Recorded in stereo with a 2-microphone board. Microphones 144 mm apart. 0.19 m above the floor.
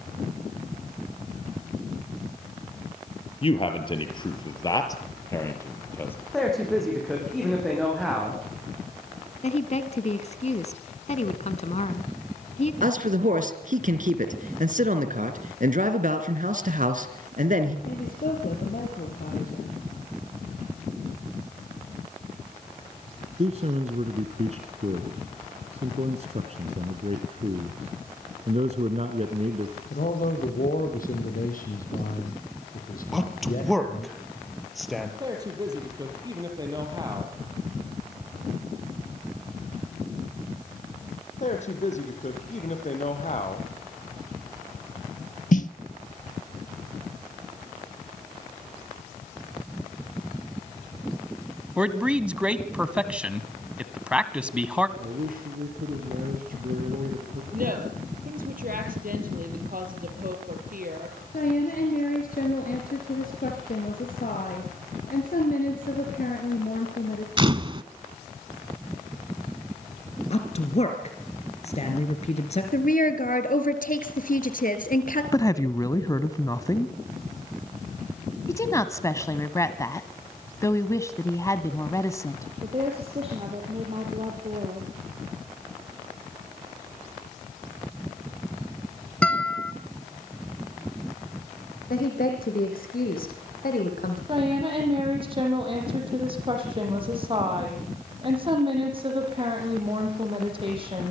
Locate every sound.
3.4 s a man speaking: 40° left (ahead or behind), 4 m; by 6.2 s 15° left (ahead or behind), 4.5 m
6.3 s a man speaking: centre (ahead or behind), 8.5 m
9.4 s a woman speaking: 50° left (ahead or behind), 2 m
12.8 s a man speaking: 60° right (ahead or behind), 3 m
17.9 s a woman speaking: 70° left (ahead or behind), 4.5 m
23.4 s a man speaking: 45° right (ahead or behind), 1.9 m
29.9 s a man speaking: 65° left (ahead or behind), 6 m
33.1 s a man speaking: centre (ahead or behind), 4.5 m
35.2 s a man speaking: 25° right (ahead or behind), 5 m
41.4 s a man speaking: 50° left (ahead or behind), 6 m
45.5 s a snare drum: 60° left (ahead or behind), 1.0 m
51.8 s a man speaking: 5° right (ahead or behind), 1.5 m
55.0 s a man speaking: 70° right (ahead or behind), 5 m
57.5 s a woman speaking: 70° right (ahead or behind), 6 m
61.3 s a woman speaking: 65° left (ahead or behind), 4 m
67.4 s a camera shutter: 35° right (ahead or behind), 1.0 m
70.3 s a man speaking: 45° left (ahead or behind), 3 m
72.7 s a woman speaking: 65° left (ahead or behind), 3.5 m
75.3 s a woman speaking: 25° left (ahead or behind), 1.2 m
78.5 s a woman speaking: 20° left (ahead or behind), 1.2 m
82.6 s a woman speaking: 40° right (ahead or behind), 5 m
89.2 s a guitar: 10° left (ahead or behind), 1.4 m
91.9 s a woman speaking: 75° left (ahead or behind), 8 m
94.3 s a woman speaking: 35° right (ahead or behind), 9 m